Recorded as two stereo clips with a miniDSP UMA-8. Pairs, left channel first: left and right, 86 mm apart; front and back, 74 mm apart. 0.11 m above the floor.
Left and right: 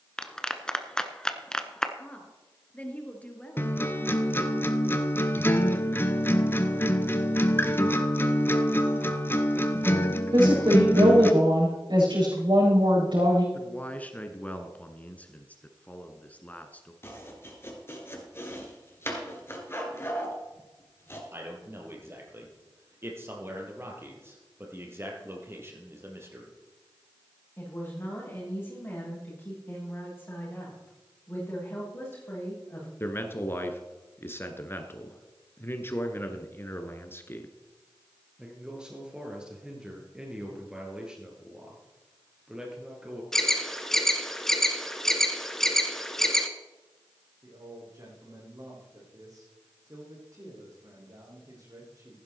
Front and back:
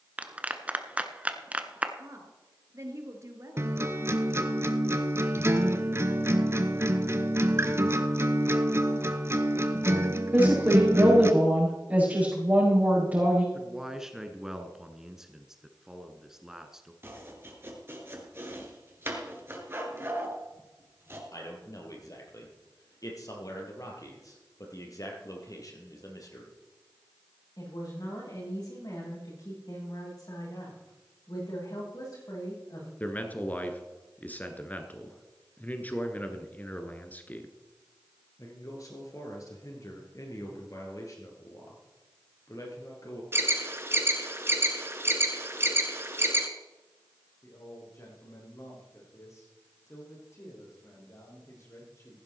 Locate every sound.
0.2 s a clap: 155° left, 0.9 m
2.0 s a woman speaking: 155° left, 1.9 m
3.6 s a guitar: 145° left, 0.8 m
10.3 s a woman speaking: 115° right, 6.5 m
13.5 s a man speaking: 110° left, 1.2 m
17.0 s chopping: 135° left, 2 m
21.3 s a man speaking: 30° right, 3 m
27.6 s a woman speaking: 25° left, 7.5 m
33.0 s a man speaking: 50° left, 1.4 m
38.4 s a man speaking: 15° right, 2.5 m
43.3 s an alarm: 170° left, 1.2 m
47.4 s a man speaking: 45° right, 5.5 m